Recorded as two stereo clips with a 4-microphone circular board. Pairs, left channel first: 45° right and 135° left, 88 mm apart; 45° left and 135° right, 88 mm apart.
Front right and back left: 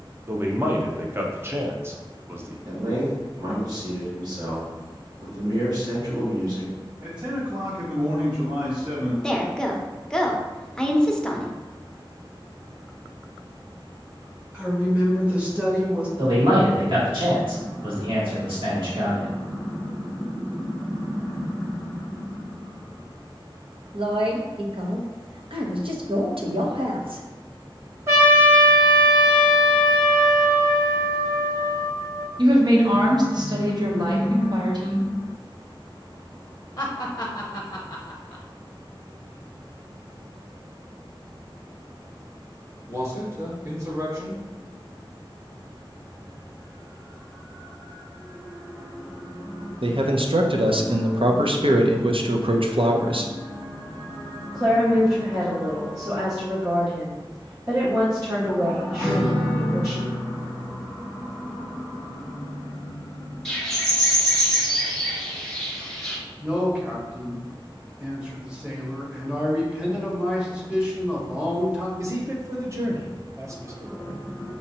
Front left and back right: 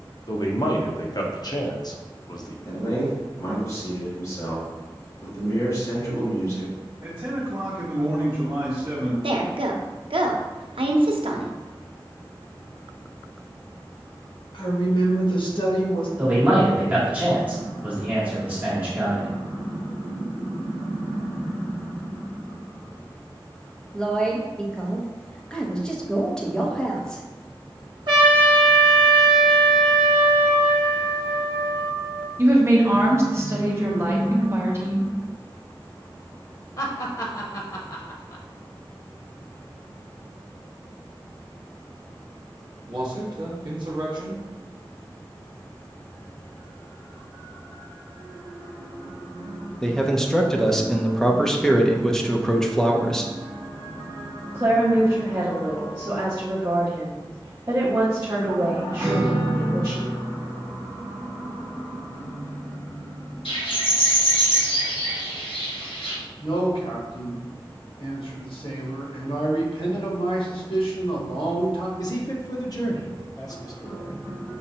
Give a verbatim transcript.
Though they might if they got the chance, was the At length, Marco seated himself with the mere sensual music. At ten o'clock in the morning, July seventh. There, go, go. I insist on it. I remember the study was... Though they might if they got the chance, was the answer of the Spanish guide. Lloyd, he called, I was just going to your house. You have made arms the study of your life, inquired he. Was it an insurrection? They have instructed us in the proper spirit in which to approach flowers. Clara moved her head a little, so as to regard him, but at once turned away, shrinking in her cheek. No, Captain, answered the sailor, and I repented of my suspicion a long time. Is he fit for the journey? Asked Mister Laird.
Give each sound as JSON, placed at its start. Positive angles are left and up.
{"t": 0.3, "sound": "a man speaking", "azimuth_deg": 75, "distance_m": 0.7}
{"t": 2.6, "sound": "a man speaking", "azimuth_deg": 95, "distance_m": 2.0}
{"t": 7.0, "sound": "a man speaking", "azimuth_deg": 175, "distance_m": 1.0}
{"t": 9.2, "sound": "a woman speaking", "azimuth_deg": -130, "distance_m": 0.7}
{"t": 14.5, "sound": "a woman speaking", "azimuth_deg": 60, "distance_m": 1.4}
{"t": 16.2, "sound": "a man speaking", "azimuth_deg": 155, "distance_m": 1.9}
{"t": 23.9, "sound": "a woman speaking", "azimuth_deg": 125, "distance_m": 1.0}
{"t": 28.1, "sound": "a trumpet", "azimuth_deg": -170, "distance_m": 1.2}
{"t": 32.4, "sound": "a woman speaking", "azimuth_deg": 165, "distance_m": 0.9}
{"t": 36.8, "sound": "laughter", "azimuth_deg": 10, "distance_m": 0.6}
{"t": 42.9, "sound": "a man speaking", "azimuth_deg": -170, "distance_m": 1.3}
{"t": 49.8, "sound": "a man speaking", "azimuth_deg": 130, "distance_m": 0.5}
{"t": 54.5, "sound": "a woman speaking", "azimuth_deg": 180, "distance_m": 0.9}
{"t": 59.0, "sound": "a guitar", "azimuth_deg": 180, "distance_m": 1.5}
{"t": 63.5, "sound": "a bird", "azimuth_deg": 40, "distance_m": 1.1}
{"t": 66.4, "sound": "a man speaking", "azimuth_deg": 55, "distance_m": 1.2}
{"t": 72.0, "sound": "a man speaking", "azimuth_deg": 80, "distance_m": 0.9}